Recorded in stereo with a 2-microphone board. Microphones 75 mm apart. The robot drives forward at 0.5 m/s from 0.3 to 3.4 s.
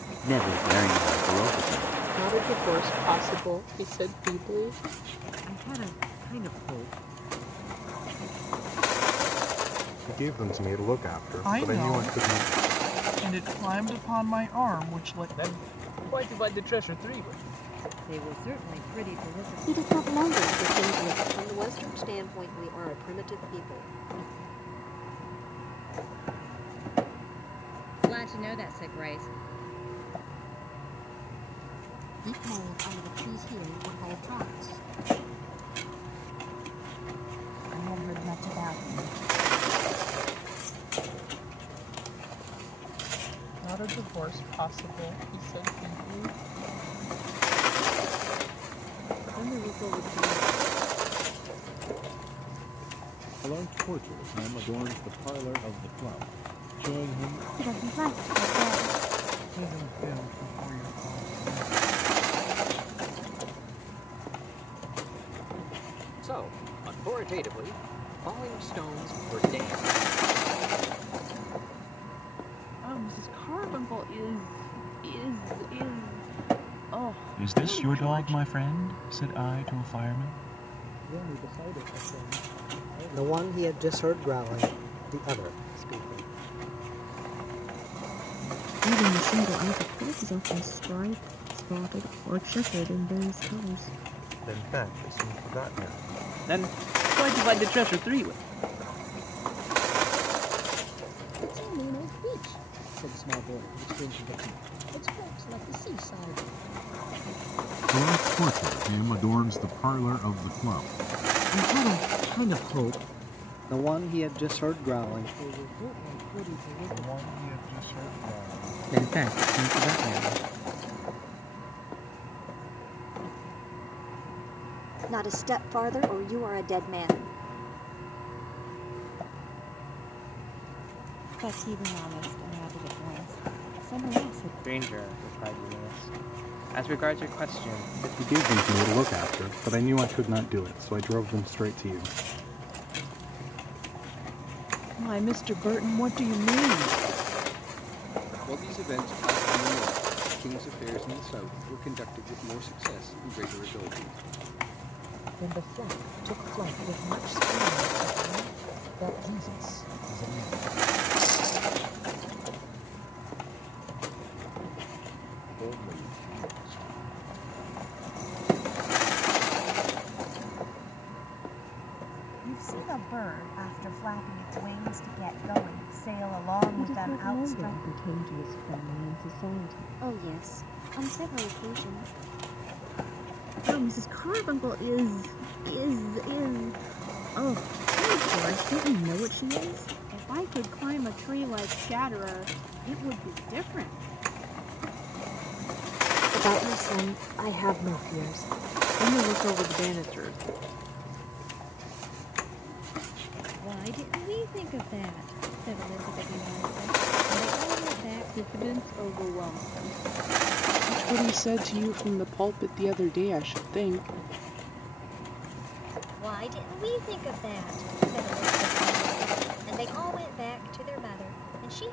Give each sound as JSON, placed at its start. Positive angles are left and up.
{"t": 0.2, "sound": "a man speaking", "side_deg": 30}
{"t": 2.2, "sound": "a woman speaking", "side_deg": -60}
{"t": 5.5, "sound": "a man speaking", "side_deg": 30}
{"t": 10.1, "sound": "a man speaking", "side_deg": 45}
{"t": 11.4, "sound": "a woman speaking", "side_deg": -5}
{"t": 15.4, "sound": "a man speaking", "side_deg": 60}
{"t": 18.1, "sound": "a woman speaking", "side_deg": -25}
{"t": 19.7, "sound": "a woman speaking", "side_deg": 25}
{"t": 21.4, "sound": "a woman speaking", "side_deg": 15}
{"t": 28.1, "sound": "a woman speaking", "side_deg": -5}
{"t": 32.2, "sound": "a woman speaking", "side_deg": -55}
{"t": 37.7, "sound": "a woman speaking", "side_deg": -40}
{"t": 43.6, "sound": "a woman speaking", "side_deg": 65}
{"t": 49.4, "sound": "a woman speaking", "side_deg": -40}
{"t": 53.4, "sound": "a man speaking", "side_deg": 25}
{"t": 57.6, "sound": "a woman speaking", "side_deg": -15}
{"t": 59.5, "sound": "a man speaking", "side_deg": 35}
{"t": 66.2, "sound": "a man speaking", "side_deg": -5}
{"t": 72.8, "sound": "a woman speaking", "side_deg": -20}
{"t": 77.4, "sound": "a man speaking", "side_deg": 10}
{"t": 81.1, "sound": "a man speaking", "side_deg": -65}
{"t": 83.1, "sound": "a man speaking", "side_deg": -50}
{"t": 88.8, "sound": "a woman speaking", "side_deg": -35}
{"t": 94.5, "sound": "a man speaking", "side_deg": 40}
{"t": 96.5, "sound": "a man speaking", "side_deg": -30}
{"t": 101.4, "sound": "a man speaking", "side_deg": 70}
{"t": 107.9, "sound": "a man speaking", "side_deg": 60}
{"t": 111.5, "sound": "a man speaking", "side_deg": 70}
{"t": 113.7, "sound": "a man speaking", "side_deg": 20}
{"t": 115.4, "sound": "a woman speaking", "side_deg": 70}
{"t": 116.9, "sound": "a man speaking", "side_deg": 25}
{"t": 118.9, "sound": "a man speaking", "side_deg": -20}
{"t": 125.1, "sound": "a woman speaking", "side_deg": -50}
{"t": 131.4, "sound": "a woman speaking", "side_deg": -5}
{"t": 134.7, "sound": "a man speaking", "side_deg": 15}
{"t": 138.2, "sound": "a man speaking", "side_deg": -30}
{"t": 145.0, "sound": "a woman speaking", "side_deg": 10}
{"t": 148.5, "sound": "a man speaking", "side_deg": 10}
{"t": 155.4, "sound": "a woman speaking", "side_deg": -65}
{"t": 159.2, "sound": "a man speaking", "side_deg": 65}
{"t": 161.2, "sound": "a dropped coin", "side_deg": 85}
{"t": 165.6, "sound": "a man speaking", "side_deg": 80}
{"t": 172.4, "sound": "a woman speaking", "side_deg": 40}
{"t": 176.8, "sound": "a woman speaking", "side_deg": 75}
{"t": 180.0, "sound": "a woman speaking", "side_deg": -40}
{"t": 183.7, "sound": "a woman speaking", "side_deg": -35}
{"t": 190.1, "sound": "a woman speaking", "side_deg": -35}
{"t": 196.3, "sound": "a woman speaking", "side_deg": 50}
{"t": 199.0, "sound": "a woman speaking", "side_deg": 20}
{"t": 203.6, "sound": "a woman speaking", "side_deg": -20}
{"t": 208.3, "sound": "a woman speaking", "side_deg": 20}
{"t": 210.9, "sound": "a woman speaking", "side_deg": -5}
{"t": 216.2, "sound": "a woman speaking", "side_deg": 5}